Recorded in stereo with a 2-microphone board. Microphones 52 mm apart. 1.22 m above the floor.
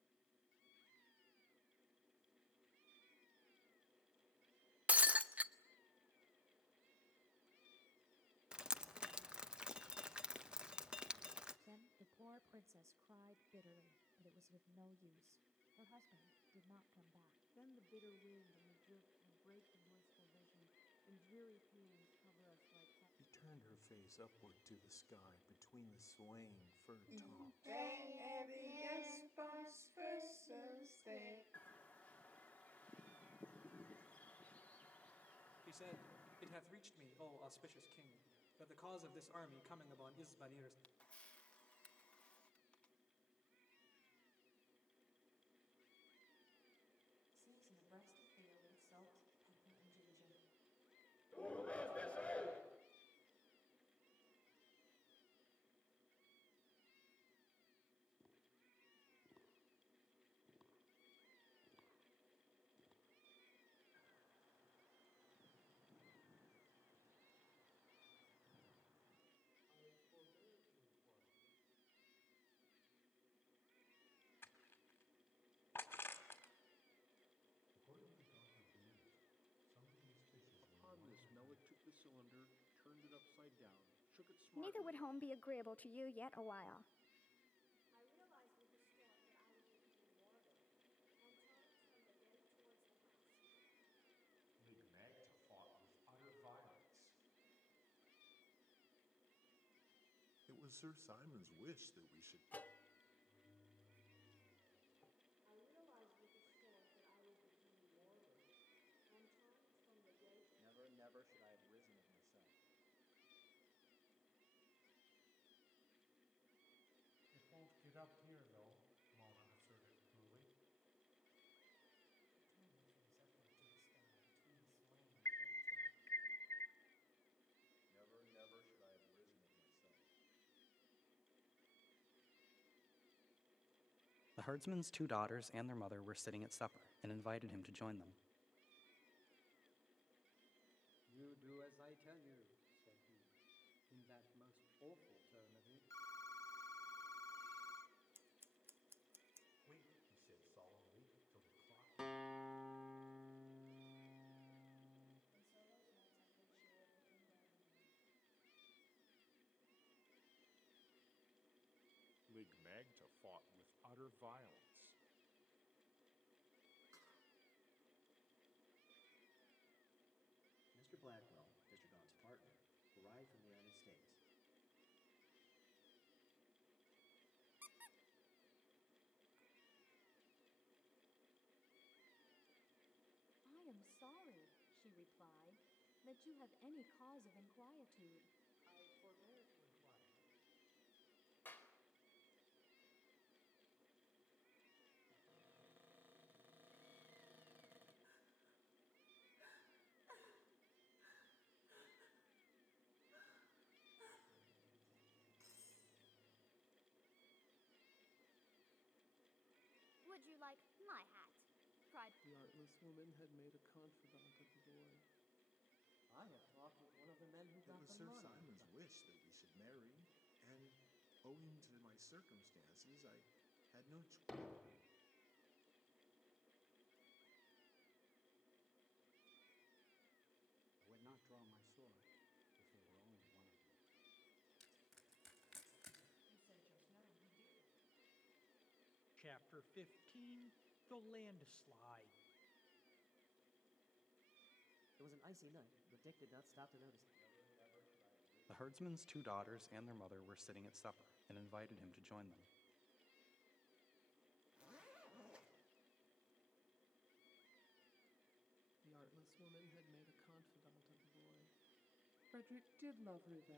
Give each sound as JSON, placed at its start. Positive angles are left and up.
{"t": 4.9, "sound": "breaking glass", "side_deg": -30, "distance_m": 0.7}
{"t": 8.5, "sound": "dripping", "side_deg": -15, "distance_m": 0.9}
{"t": 11.7, "sound": "a woman speaking", "side_deg": -60, "distance_m": 1.2}
{"t": 17.6, "sound": "a woman speaking", "side_deg": 40, "distance_m": 1.2}
{"t": 23.2, "sound": "a man speaking", "side_deg": 80, "distance_m": 1.3}
{"t": 27.1, "sound": "singing", "side_deg": -55, "distance_m": 0.6}
{"t": 31.5, "sound": "a bird", "side_deg": 25, "distance_m": 1.4}
{"t": 35.7, "sound": "a man speaking", "side_deg": -5, "distance_m": 3.0}
{"t": 40.8, "sound": "a camera shutter", "side_deg": 20, "distance_m": 1.3}
{"t": 47.4, "sound": "a woman speaking", "side_deg": -70, "distance_m": 7.5}
{"t": 51.3, "sound": "a shout", "side_deg": 20, "distance_m": 6.5}
{"t": 58.2, "sound": "tapping", "side_deg": 0, "distance_m": 7.0}
{"t": 63.9, "sound": "a bird", "side_deg": -65, "distance_m": 7.5}
{"t": 69.7, "sound": "a man speaking", "side_deg": 0, "distance_m": 4.0}
{"t": 74.4, "sound": "crushing", "side_deg": 40, "distance_m": 2.0}
{"t": 77.8, "sound": "a man speaking", "side_deg": -65, "distance_m": 7.5}
{"t": 80.6, "sound": "a man speaking", "side_deg": -25, "distance_m": 1.6}
{"t": 84.5, "sound": "a woman speaking", "side_deg": 30, "distance_m": 0.6}
{"t": 87.9, "sound": "a woman speaking", "side_deg": -40, "distance_m": 4.5}
{"t": 94.6, "sound": "a man speaking", "side_deg": -75, "distance_m": 6.5}
{"t": 100.5, "sound": "a man speaking", "side_deg": -50, "distance_m": 1.2}
{"t": 102.5, "sound": "a bell", "side_deg": 30, "distance_m": 0.6}
{"t": 105.5, "sound": "a woman speaking", "side_deg": -65, "distance_m": 4.0}
{"t": 110.6, "sound": "a man speaking", "side_deg": -75, "distance_m": 1.9}
{"t": 117.3, "sound": "a man speaking", "side_deg": -50, "distance_m": 7.0}
{"t": 122.4, "sound": "a man speaking", "side_deg": -75, "distance_m": 6.5}
{"t": 125.2, "sound": "an alarm", "side_deg": 60, "distance_m": 0.9}
{"t": 127.9, "sound": "a man speaking", "side_deg": -10, "distance_m": 4.5}
{"t": 134.4, "sound": "a man speaking", "side_deg": -5, "distance_m": 0.5}
{"t": 141.1, "sound": "a man speaking", "side_deg": -25, "distance_m": 2.5}
{"t": 145.9, "sound": "a phone ringing", "side_deg": 80, "distance_m": 1.0}
{"t": 148.2, "sound": "scissors", "side_deg": -45, "distance_m": 0.6}
{"t": 149.7, "sound": "a man speaking", "side_deg": -40, "distance_m": 6.0}
{"t": 152.0, "sound": "a guitar", "side_deg": -15, "distance_m": 0.8}
{"t": 155.3, "sound": "a woman speaking", "side_deg": 5, "distance_m": 6.5}
{"t": 162.3, "sound": "a man speaking", "side_deg": -35, "distance_m": 0.7}
{"t": 166.9, "sound": "a snare drum", "side_deg": -85, "distance_m": 8.0}
{"t": 170.7, "sound": "a man speaking", "side_deg": 0, "distance_m": 2.5}
{"t": 177.6, "sound": "a squeak", "side_deg": -35, "distance_m": 0.6}
{"t": 183.4, "sound": "a woman speaking", "side_deg": 20, "distance_m": 1.7}
{"t": 188.7, "sound": "a man speaking", "side_deg": -55, "distance_m": 4.0}
{"t": 191.4, "sound": "a clap", "side_deg": 30, "distance_m": 3.0}
{"t": 195.1, "sound": "a cupboard door", "side_deg": -35, "distance_m": 2.5}
{"t": 198.0, "sound": "crying", "side_deg": -40, "distance_m": 6.0}
{"t": 204.3, "sound": "cutlery clinking", "side_deg": -65, "distance_m": 8.0}
{"t": 210.1, "sound": "a woman speaking", "side_deg": -40, "distance_m": 0.6}
{"t": 212.2, "sound": "a woman speaking", "side_deg": 60, "distance_m": 1.2}
{"t": 216.1, "sound": "a man speaking", "side_deg": -85, "distance_m": 1.9}
{"t": 217.7, "sound": "a man speaking", "side_deg": -70, "distance_m": 1.6}
{"t": 224.3, "sound": "hammering", "side_deg": -5, "distance_m": 5.0}
{"t": 230.8, "sound": "a man speaking", "side_deg": -80, "distance_m": 1.5}
{"t": 234.6, "sound": "crushing", "side_deg": 5, "distance_m": 4.5}
{"t": 236.2, "sound": "a woman speaking", "side_deg": -25, "distance_m": 7.5}
{"t": 239.2, "sound": "a man speaking", "side_deg": 20, "distance_m": 1.0}
{"t": 245.0, "sound": "a man speaking", "side_deg": -90, "distance_m": 1.0}
{"t": 247.1, "sound": "a man speaking", "side_deg": -30, "distance_m": 5.0}
{"t": 248.5, "sound": "a man speaking", "side_deg": -10, "distance_m": 0.9}
{"t": 254.5, "sound": "a zipper", "side_deg": -20, "distance_m": 2.5}
{"t": 258.8, "sound": "a woman speaking", "side_deg": -5, "distance_m": 2.0}
{"t": 262.3, "sound": "a woman speaking", "side_deg": -45, "distance_m": 1.8}